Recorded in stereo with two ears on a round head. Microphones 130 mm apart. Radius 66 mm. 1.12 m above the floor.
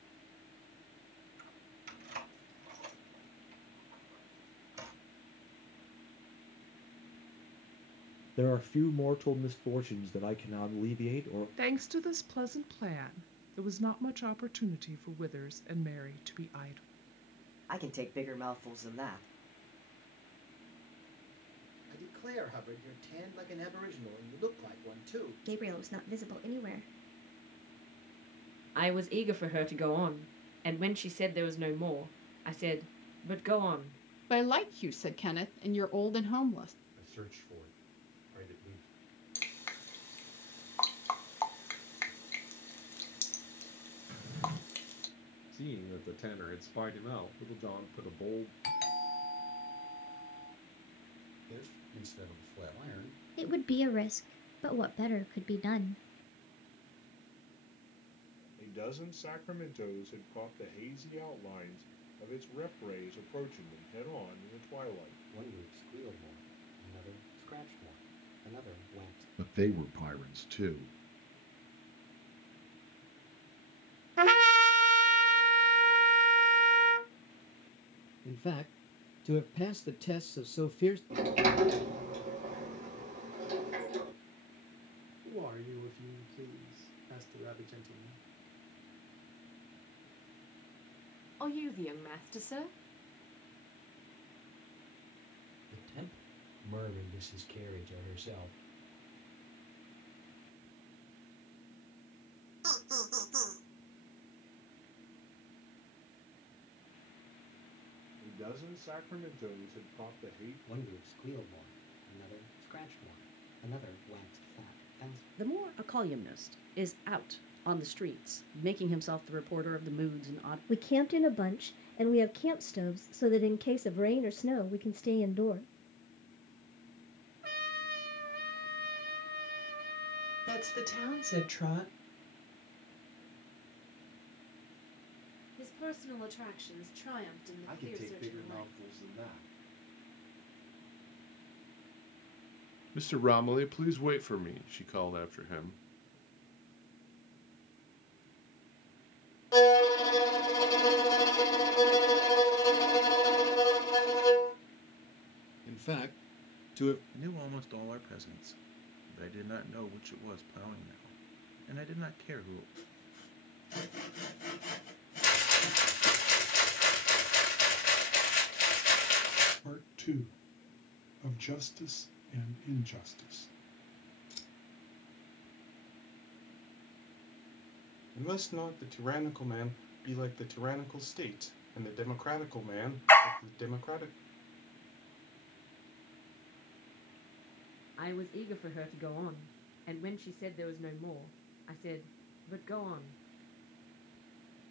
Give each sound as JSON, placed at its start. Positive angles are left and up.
{"t": 1.4, "sound": "keys jangling", "side_deg": -80, "distance_m": 4.0}
{"t": 8.4, "sound": "a man speaking", "side_deg": 50, "distance_m": 0.7}
{"t": 11.6, "sound": "a woman speaking", "side_deg": -85, "distance_m": 0.7}
{"t": 17.7, "sound": "a man speaking", "side_deg": -20, "distance_m": 1.8}
{"t": 21.9, "sound": "a man speaking", "side_deg": -65, "distance_m": 3.0}
{"t": 25.4, "sound": "a woman speaking", "side_deg": -65, "distance_m": 1.4}
{"t": 28.8, "sound": "a woman speaking", "side_deg": -55, "distance_m": 1.2}
{"t": 34.3, "sound": "a woman speaking", "side_deg": 45, "distance_m": 0.8}
{"t": 37.0, "sound": "a man speaking", "side_deg": -75, "distance_m": 3.5}
{"t": 39.4, "sound": "dripping", "side_deg": 15, "distance_m": 1.1}
{"t": 44.1, "sound": "a drawer", "side_deg": -75, "distance_m": 2.0}
{"t": 45.5, "sound": "a man speaking", "side_deg": 80, "distance_m": 0.9}
{"t": 48.6, "sound": "a doorbell", "side_deg": 85, "distance_m": 4.5}
{"t": 51.5, "sound": "a man speaking", "side_deg": -55, "distance_m": 3.5}
{"t": 53.4, "sound": "a woman speaking", "side_deg": 75, "distance_m": 0.9}
{"t": 58.6, "sound": "a man speaking", "side_deg": 40, "distance_m": 1.3}
{"t": 65.3, "sound": "a man speaking", "side_deg": -35, "distance_m": 1.9}
{"t": 69.4, "sound": "a man speaking", "side_deg": -75, "distance_m": 1.1}
{"t": 74.2, "sound": "a trumpet", "side_deg": -50, "distance_m": 0.6}
{"t": 78.2, "sound": "a man speaking", "side_deg": 40, "distance_m": 0.7}
{"t": 81.1, "sound": "a sliding door", "side_deg": -55, "distance_m": 2.0}
{"t": 85.2, "sound": "a man speaking", "side_deg": -65, "distance_m": 3.0}
{"t": 91.4, "sound": "a woman speaking", "side_deg": 15, "distance_m": 1.7}
{"t": 95.7, "sound": "a man speaking", "side_deg": -50, "distance_m": 3.5}
{"t": 102.6, "sound": "laughter", "side_deg": -40, "distance_m": 1.7}
{"t": 108.2, "sound": "a man speaking", "side_deg": -30, "distance_m": 1.6}
{"t": 110.7, "sound": "a man speaking", "side_deg": 45, "distance_m": 2.5}
{"t": 115.4, "sound": "a woman speaking", "side_deg": -65, "distance_m": 0.8}
{"t": 120.7, "sound": "a woman speaking", "side_deg": 60, "distance_m": 0.5}
{"t": 127.4, "sound": "a trumpet", "side_deg": -65, "distance_m": 1.5}
{"t": 130.5, "sound": "a woman speaking", "side_deg": 65, "distance_m": 5.0}
{"t": 135.6, "sound": "a woman speaking", "side_deg": 60, "distance_m": 2.5}
{"t": 137.7, "sound": "a man speaking", "side_deg": -75, "distance_m": 2.5}
{"t": 142.9, "sound": "a man speaking", "side_deg": 60, "distance_m": 0.9}
{"t": 149.5, "sound": "a violin", "side_deg": 25, "distance_m": 1.4}
{"t": 155.7, "sound": "a man speaking", "side_deg": 45, "distance_m": 1.2}
{"t": 157.1, "sound": "a man speaking", "side_deg": -80, "distance_m": 0.9}
{"t": 162.8, "sound": "sawing", "side_deg": 60, "distance_m": 4.0}
{"t": 165.2, "sound": "a rattle", "side_deg": 65, "distance_m": 5.5}
{"t": 169.6, "sound": "a man speaking", "side_deg": 50, "distance_m": 2.0}
{"t": 174.3, "sound": "scissors", "side_deg": 40, "distance_m": 1.3}
{"t": 178.2, "sound": "a man speaking", "side_deg": 35, "distance_m": 2.5}
{"t": 183.1, "sound": "a dog barking", "side_deg": 15, "distance_m": 0.7}
{"t": 188.0, "sound": "a woman speaking", "side_deg": 75, "distance_m": 0.9}